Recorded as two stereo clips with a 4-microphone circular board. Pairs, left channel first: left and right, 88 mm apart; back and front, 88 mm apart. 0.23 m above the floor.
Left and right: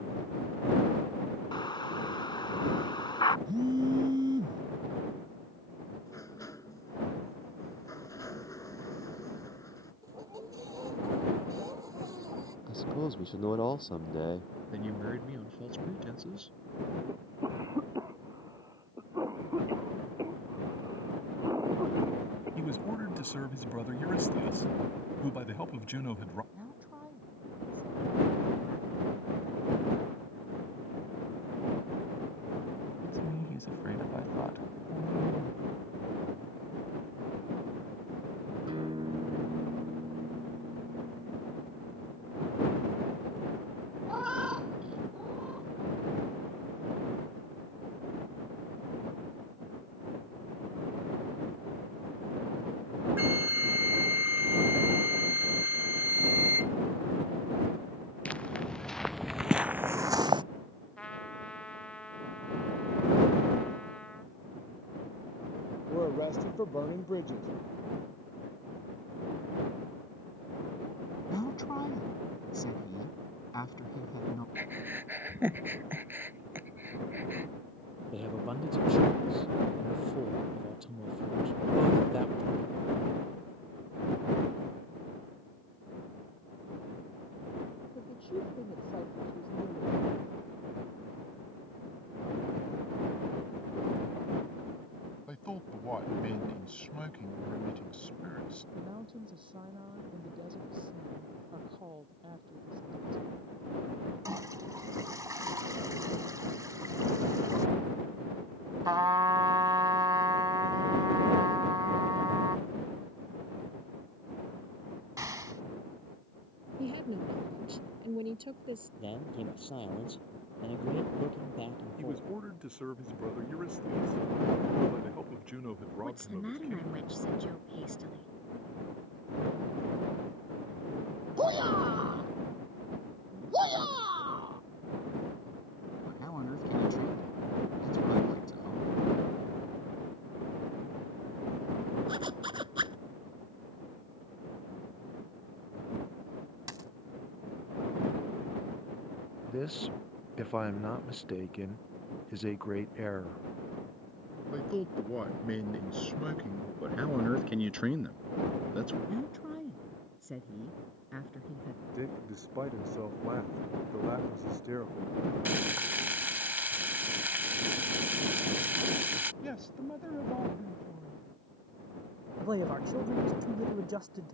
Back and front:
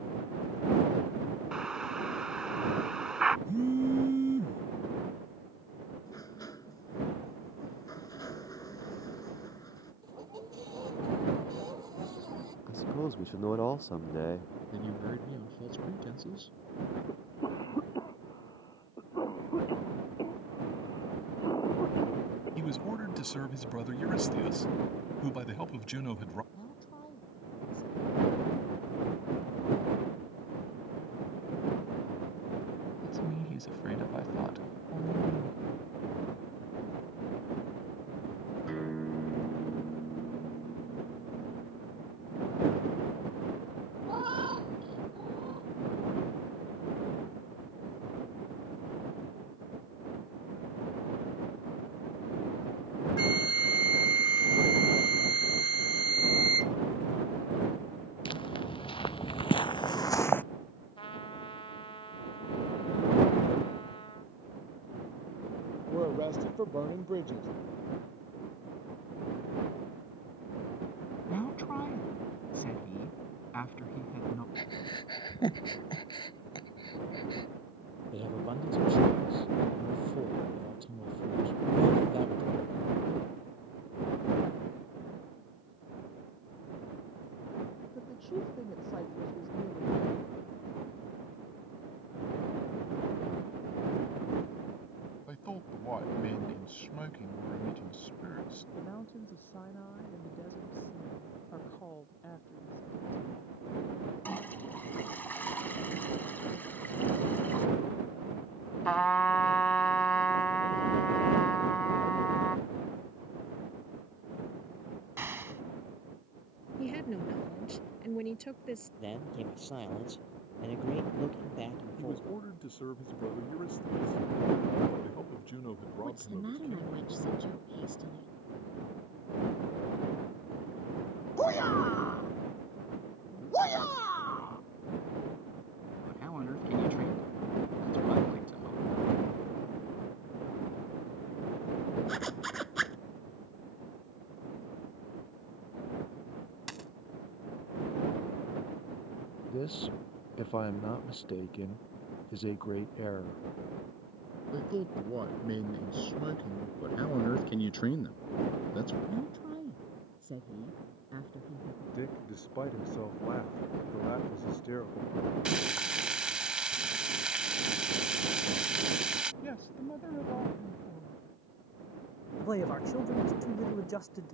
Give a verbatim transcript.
I suppose we should know it all someday. Then you married me on false pretenses. He was ordered to serve his brother Eurystheus, who by the help of Juno had... Now try it. It's me he's afraid of, I thought. Only me. Were arrested for burning bridges. Now try it, said he, after he had no... They have abundance of seeds, and are full of autumnal fruit. Oh, that was good. But the chief thing at Cyprus is nearly... They thought the white men in smoking were emitting spirits. The mountains of Sinai and the desert of Sin are called after this deity. He had no knowledge, and when he took this... Then came a silence, and a great looking back and forth. He was ordered to serve his brother Eurystheus, who by the help of Juno had robbed What's him of his kingdom. What's the matter, my witch? Said Job hastily. Hoo-yah! Hoo-yah! But how on earth can you train him? That's what I'd like to know. This, if I am not mistaken, is a great error. They thought the white men in smoking, but how on earth can you train them? That's what... Now try it, said he, after he had... Dick, despite himself, laughed. The laugh was hysterical. Yes, the mother of all human form. The play of our children is too little adjusted to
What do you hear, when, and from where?
1.5 s an explosion: 80° left
3.5 s a phone buzzing: 60° right
6.1 s a sliding door: 140° left
10.0 s a squeak: 40° right
12.7 s a man speaking: 120° left
14.7 s a man speaking: 10° right
17.1 s a cough: 140° right
22.6 s a man speaking: 105° left
26.5 s a woman speaking: 160° right
33.0 s a woman speaking: 90° left
38.7 s a guitar: 90° right
44.1 s a cat meowing: 10° right
53.2 s a flute: 155° right
58.2 s footsteps: 165° left; by 60.4 s 110° right
61.0 s a trumpet: 170° left
65.9 s a man speaking: 45° left
71.3 s a woman speaking: 115° left
74.5 s breathing: 155° right
78.1 s a man speaking: 5° right
88.0 s a woman speaking: 90° left
95.3 s a man speaking: 145° left
98.7 s a woman speaking: 110° right
104.2 s a toilet flushing: 120° right
108.8 s a trumpet: 105° right
115.2 s an explosion: 55° right
116.8 s a woman speaking: 95° right
119.0 s a man speaking: 90° left
122.0 s a man speaking: 170° right
126.0 s a woman speaking: 10° left
131.4 s a shout: 120° right
136.1 s a man speaking: 70° left
142.1 s a zipper: 90° right
146.7 s a dropped coin: 90° right
149.5 s a man speaking: straight behind
154.5 s a man speaking: 10° left
156.8 s a man speaking: 165° right
159.1 s a woman speaking: straight ahead
161.9 s a man speaking: 140° right
165.4 s frying: 65° right
169.4 s a man speaking: 170° left
172.4 s a man speaking: 130° right